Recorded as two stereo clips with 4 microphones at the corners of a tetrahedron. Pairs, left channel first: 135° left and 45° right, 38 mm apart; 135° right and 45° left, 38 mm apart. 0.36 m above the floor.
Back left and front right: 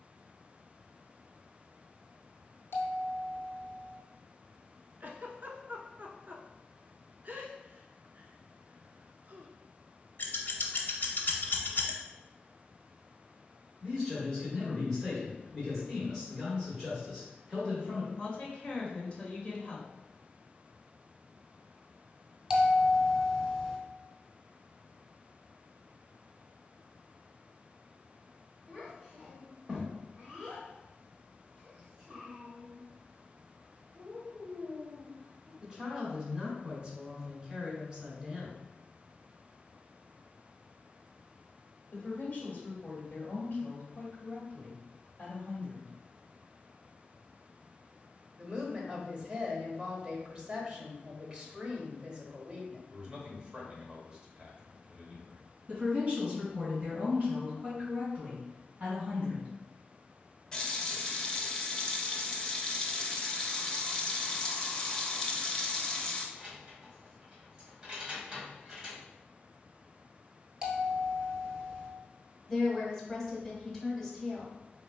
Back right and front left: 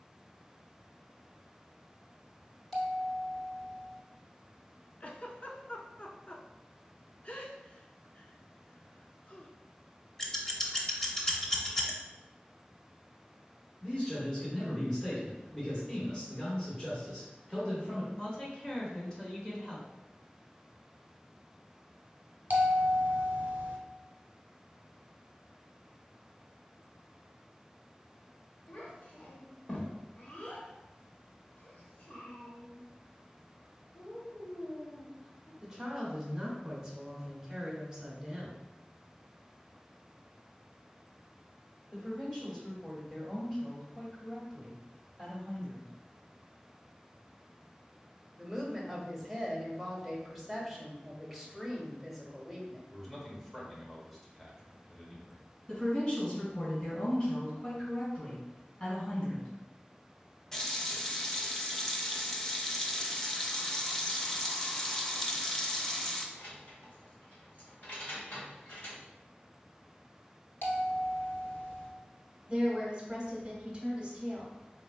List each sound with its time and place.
2.7 s a bell: 150° left, 1.1 m
5.0 s a giggle: 85° right, 0.6 m
10.2 s scissors: 150° left, 0.7 m
13.8 s a man speaking: 125° right, 1.5 m
18.2 s a woman speaking: straight behind, 1.0 m
22.5 s a bell: 35° left, 1.1 m
28.7 s a child speaking: 120° right, 0.7 m
35.6 s a woman speaking: 20° right, 1.2 m
41.9 s a woman speaking: 165° left, 1.5 m
48.4 s a woman speaking: 40° right, 0.9 m
52.9 s a man speaking: 50° right, 1.0 m
55.7 s a woman speaking: 85° right, 1.7 m
60.5 s a running tap: 170° left, 0.5 m
66.3 s keys jangling: 110° right, 1.2 m
70.6 s a bell: 115° right, 1.3 m
72.5 s a woman speaking: 70° left, 1.1 m